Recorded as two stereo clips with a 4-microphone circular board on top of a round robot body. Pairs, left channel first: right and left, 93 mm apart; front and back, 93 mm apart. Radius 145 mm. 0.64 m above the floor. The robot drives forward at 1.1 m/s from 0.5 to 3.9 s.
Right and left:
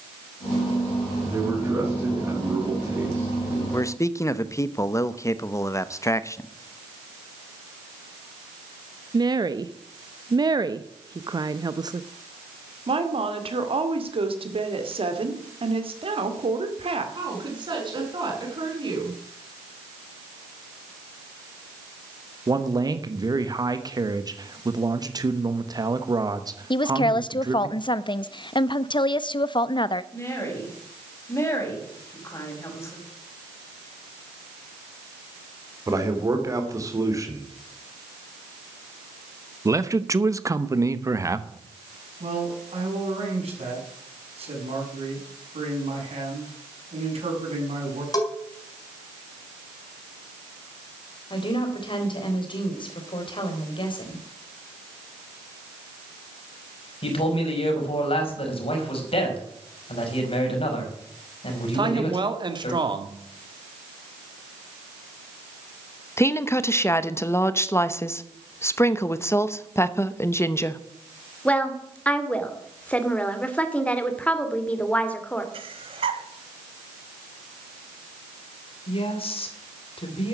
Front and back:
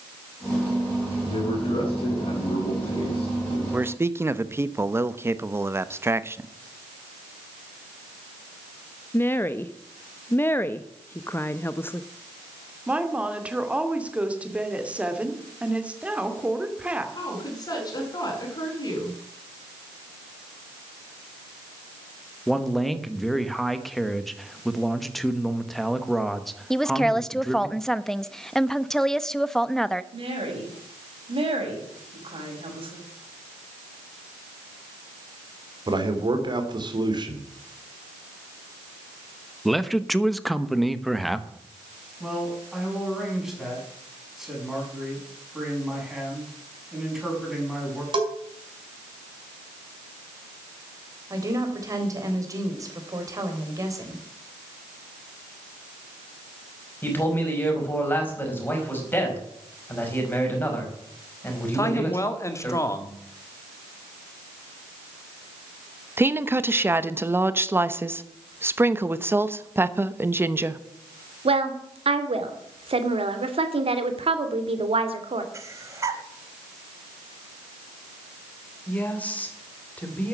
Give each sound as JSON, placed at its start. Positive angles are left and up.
{"t": 1.2, "sound": "a man speaking", "azimuth_deg": 25, "distance_m": 8.0}
{"t": 3.7, "sound": "a man speaking", "azimuth_deg": -110, "distance_m": 1.0}
{"t": 9.1, "sound": "a woman speaking", "azimuth_deg": 65, "distance_m": 0.8}
{"t": 12.9, "sound": "a woman speaking", "azimuth_deg": 105, "distance_m": 2.5}
{"t": 17.1, "sound": "a woman speaking", "azimuth_deg": 50, "distance_m": 6.5}
{"t": 22.5, "sound": "a man speaking", "azimuth_deg": 90, "distance_m": 1.4}
{"t": 26.7, "sound": "a woman speaking", "azimuth_deg": -80, "distance_m": 0.8}
{"t": 30.1, "sound": "a woman speaking", "azimuth_deg": -150, "distance_m": 6.0}
{"t": 35.9, "sound": "a man speaking", "azimuth_deg": 145, "distance_m": 3.0}
{"t": 39.6, "sound": "a man speaking", "azimuth_deg": 90, "distance_m": 1.2}
{"t": 42.2, "sound": "a man speaking", "azimuth_deg": 95, "distance_m": 6.5}
{"t": 48.1, "sound": "a bell", "azimuth_deg": -140, "distance_m": 4.0}
{"t": 51.3, "sound": "a woman speaking", "azimuth_deg": -125, "distance_m": 4.0}
{"t": 57.0, "sound": "a man speaking", "azimuth_deg": -70, "distance_m": 4.5}
{"t": 61.7, "sound": "a man speaking", "azimuth_deg": 60, "distance_m": 2.0}
{"t": 66.2, "sound": "a woman speaking", "azimuth_deg": -130, "distance_m": 1.1}
{"t": 71.5, "sound": "a woman speaking", "azimuth_deg": -165, "distance_m": 2.5}
{"t": 75.5, "sound": "breathing", "azimuth_deg": 120, "distance_m": 0.6}
{"t": 78.9, "sound": "a woman speaking", "azimuth_deg": -70, "distance_m": 3.5}